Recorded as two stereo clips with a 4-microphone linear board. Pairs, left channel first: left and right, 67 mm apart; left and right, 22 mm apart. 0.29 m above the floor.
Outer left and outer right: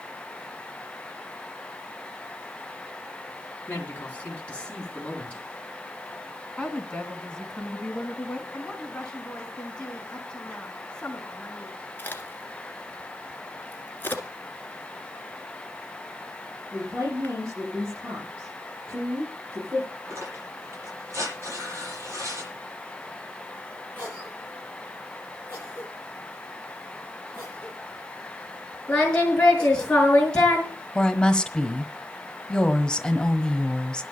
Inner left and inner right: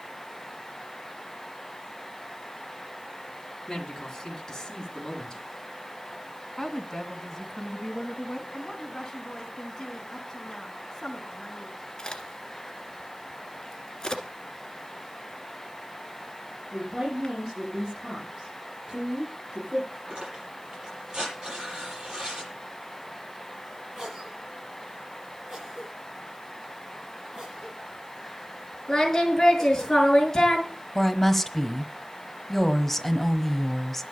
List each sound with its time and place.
3.7 s a man speaking: 25° left (ahead or behind), 3 m; by 5.4 s 20° left (ahead or behind), 4 m
6.6 s a woman speaking: 15° left (ahead or behind), 2 m
8.5 s a woman speaking: 15° left (ahead or behind), 3 m
12.0 s a crack: 30° left (ahead or behind), 1.8 m
16.7 s a woman speaking: 45° right (ahead or behind), 7 m
20.1 s tearing paper: 45° right (ahead or behind), 9 m
23.9 s a cough: 35° right (ahead or behind), 8 m
28.9 s singing: 15° left (ahead or behind), 5 m
30.9 s a woman speaking: 15° left (ahead or behind), 1.2 m